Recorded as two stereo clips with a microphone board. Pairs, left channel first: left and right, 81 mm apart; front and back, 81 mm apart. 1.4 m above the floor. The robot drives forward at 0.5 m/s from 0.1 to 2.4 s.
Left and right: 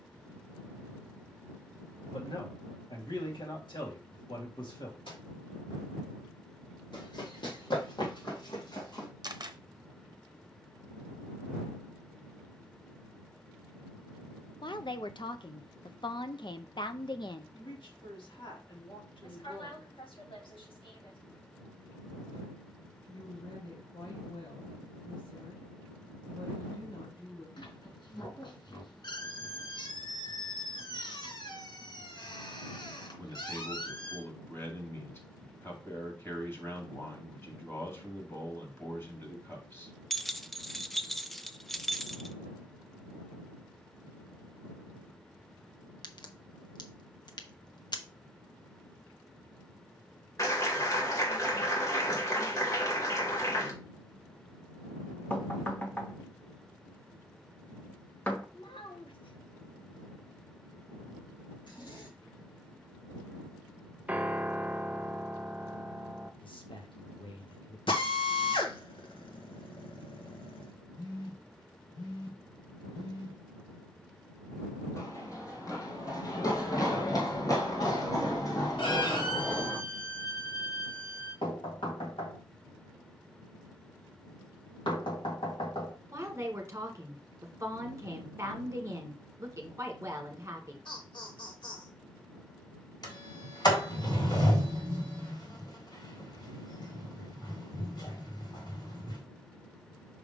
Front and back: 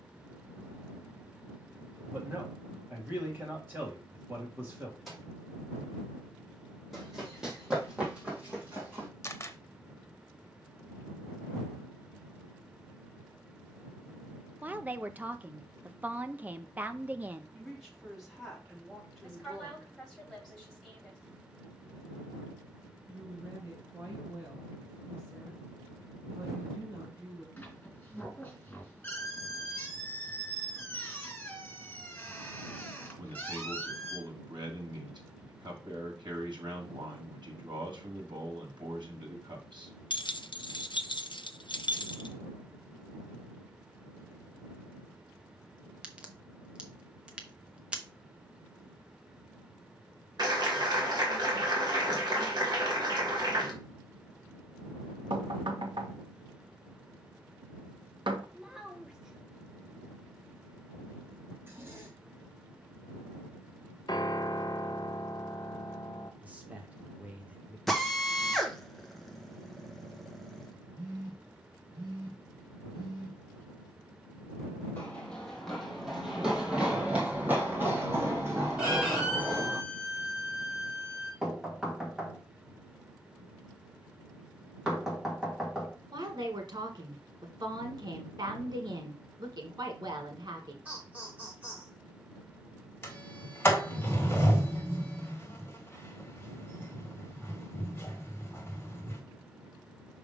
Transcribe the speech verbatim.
But no, I really cannot tell you what it was filmed. While they were talking, the fawn came bounding in. He reached for his hat and walked to Miss the Carlisle, door. Professor Lips has just gained it. You read it quite well, he said, but you do not do it. When the tables are full of bread and meat, cupbearer carries round wine, which he draws from the bowl and pours into the cups. They were talking, the fawn came bounding in, looking quite well and happy.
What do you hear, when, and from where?
2.1 s a man speaking: 110° left, 3 m; by 5.0 s 115° left, 3 m
5.0 s a microwave: 90° left, 2.5 m
6.9 s running footsteps: 90° left, 3 m; by 9.1 s 115° left, 3 m
9.2 s a camera shutter: 55° right, 0.7 m
14.6 s a woman speaking: 110° left, 0.7 m
17.5 s a woman speaking: 95° left, 2.5 m
19.2 s a woman speaking: 90° left, 4.5 m
23.1 s a woman speaking: 120° left, 4.5 m
27.6 s a squeak: 70° left, 3 m
33.2 s a man speaking: 150° left, 2 m
40.1 s keys jangling: 5° left, 0.5 m
46.0 s a crack: 105° left, 1.0 m
50.4 s a clap: 140° left, 2.5 m
55.3 s knocking: 160° left, 1.1 m
58.5 s a child speaking: 95° left, 1.2 m
61.5 s a zipper: 115° left, 2 m
64.1 s a piano: 20° right, 0.6 m
66.4 s a man speaking: 105° left, 0.9 m
67.9 s a drill: 85° left, 1.2 m
71.0 s a phone buzzing: 120° left, 4 m
75.0 s running footsteps: 65° left, 1.8 m; by 79.8 s 135° left, 3 m
78.8 s a violin: 100° left, 2.5 m
81.4 s knocking: 95° left, 2 m
86.1 s a woman speaking: 145° right, 1.7 m
90.8 s laughter: 105° left, 3.5 m
93.0 s a sliding door: 65° left, 2 m